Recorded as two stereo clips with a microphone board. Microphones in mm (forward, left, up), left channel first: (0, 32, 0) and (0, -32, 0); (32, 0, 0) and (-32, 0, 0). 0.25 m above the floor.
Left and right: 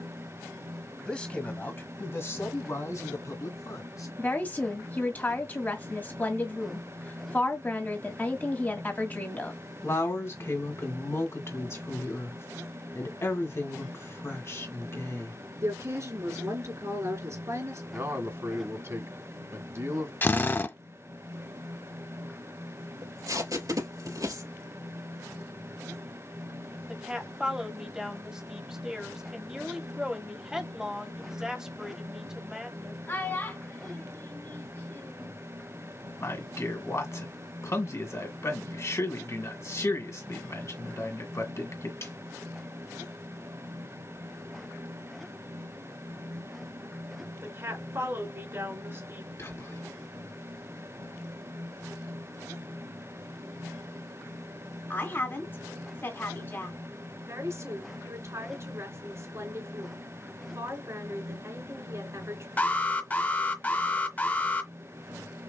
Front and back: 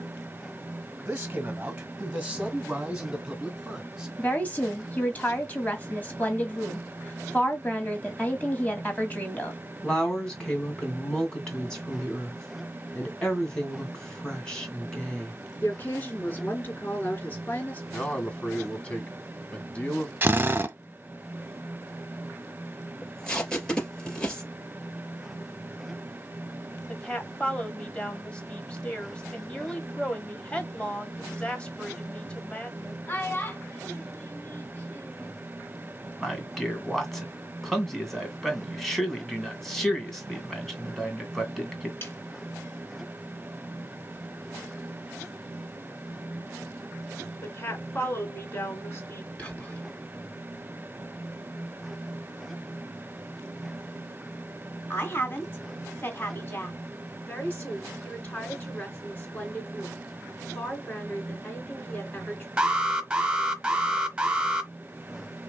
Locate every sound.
1.1 s a man speaking: 150° left, 1.1 m; by 4.1 s 100° left, 2.5 m
4.2 s a woman speaking: 50° left, 1.8 m
9.8 s a woman speaking: 75° left, 2 m
15.6 s a woman speaking: 55° right, 3.5 m
17.9 s a man speaking: 65° right, 1.6 m
20.2 s a drill: 135° left, 0.5 m
23.0 s tape being pulled: 80° right, 2.5 m
26.9 s a woman speaking: 25° right, 1.4 m
33.1 s a child speaking: 45° left, 1.8 m
36.2 s a man speaking: 85° left, 2 m
42.0 s a snare drum: 50° left, 2.5 m
47.4 s a woman speaking: 55° right, 2.5 m
49.4 s whispering: 65° left, 2.5 m
54.9 s a woman speaking: 50° left, 2 m
57.2 s a woman speaking: 65° right, 3 m
62.6 s an alarm: 120° left, 0.9 m